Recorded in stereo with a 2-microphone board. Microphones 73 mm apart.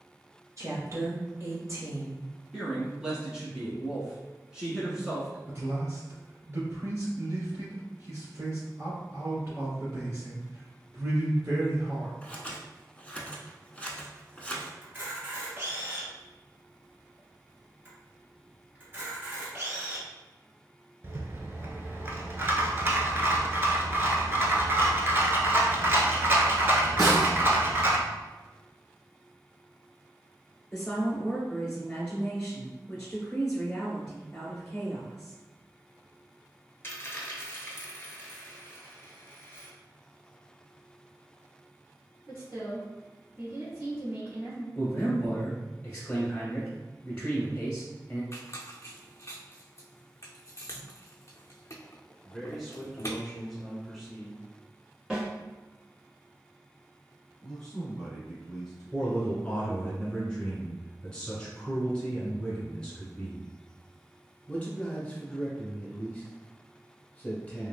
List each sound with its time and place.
0.6 s a woman speaking: 45° right (ahead or behind), 1.6 m
2.5 s a man speaking: 10° right (ahead or behind), 1.4 m
5.5 s a man speaking: 30° right (ahead or behind), 2.0 m
12.2 s scissors: 20° left (ahead or behind), 0.5 m
14.8 s a camera shutter: 25° right (ahead or behind), 1.6 m
21.0 s a rattle: 35° right (ahead or behind), 0.6 m
27.0 s a snare drum: 50° right (ahead or behind), 1.7 m
30.7 s a woman speaking: 20° left (ahead or behind), 1.2 m
36.8 s a dropped coin: 35° left (ahead or behind), 0.7 m
42.3 s a woman speaking: 15° right (ahead or behind), 2.0 m
44.8 s a man speaking: 20° left (ahead or behind), 1.1 m
48.3 s a squeak: 50° left (ahead or behind), 0.6 m
52.2 s a man speaking: centre (ahead or behind), 1.3 m
55.1 s a snare drum: 10° right (ahead or behind), 1.8 m
57.4 s a man speaking: centre (ahead or behind), 1.2 m
58.9 s a man speaking: 15° left (ahead or behind), 1.4 m
64.5 s a man speaking: 25° left (ahead or behind), 1.2 m